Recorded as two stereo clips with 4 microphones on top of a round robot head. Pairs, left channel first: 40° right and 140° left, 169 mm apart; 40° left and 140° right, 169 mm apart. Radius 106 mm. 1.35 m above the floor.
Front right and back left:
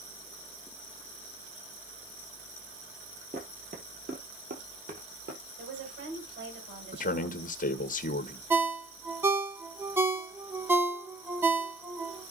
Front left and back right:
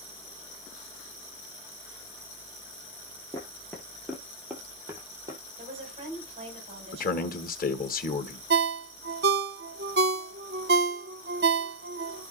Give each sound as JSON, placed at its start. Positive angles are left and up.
{"t": 3.3, "sound": "footsteps", "azimuth_deg": 105, "distance_m": 1.7}
{"t": 5.6, "sound": "a woman speaking", "azimuth_deg": 160, "distance_m": 5.5}
{"t": 6.9, "sound": "a man speaking", "azimuth_deg": 5, "distance_m": 1.7}
{"t": 8.5, "sound": "a ringtone", "azimuth_deg": -145, "distance_m": 0.6}